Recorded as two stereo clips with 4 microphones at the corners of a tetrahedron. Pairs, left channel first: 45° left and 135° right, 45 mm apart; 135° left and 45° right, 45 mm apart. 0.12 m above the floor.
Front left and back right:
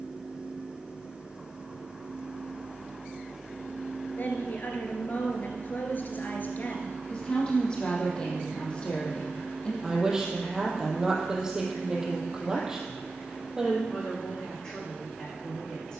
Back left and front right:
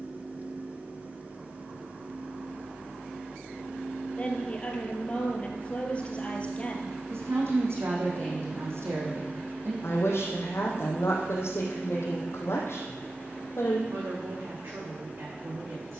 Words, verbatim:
Then he uttered a moan and closed his eyes again. His countenance rather gained in austerity. In I fact, wish to have them, not for the sake of making a collection, but in... Mother won't have trouble with that, will it?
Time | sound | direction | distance
4.2 | a woman speaking | 80° left | 2.5 m
7.1 | a woman speaking | 20° right | 5 m
9.8 | a woman speaking | 150° left | 3.5 m
13.9 | a woman speaking | 25° right | 8 m